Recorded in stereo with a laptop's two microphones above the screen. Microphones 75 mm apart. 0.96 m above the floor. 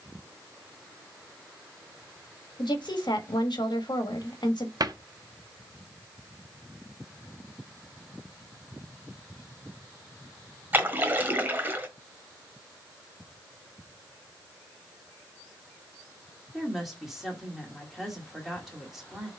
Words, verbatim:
The gypsy set one shoulder forward and sub- There must be something that my cousin forgot to explain.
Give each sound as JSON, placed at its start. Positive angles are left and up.
{"t": 2.6, "sound": "a woman speaking", "side_deg": 70, "distance_m": 1.5}
{"t": 4.8, "sound": "a cupboard door", "side_deg": -55, "distance_m": 0.6}
{"t": 10.7, "sound": "a splash", "side_deg": -25, "distance_m": 1.2}
{"t": 16.5, "sound": "a woman speaking", "side_deg": -5, "distance_m": 2.0}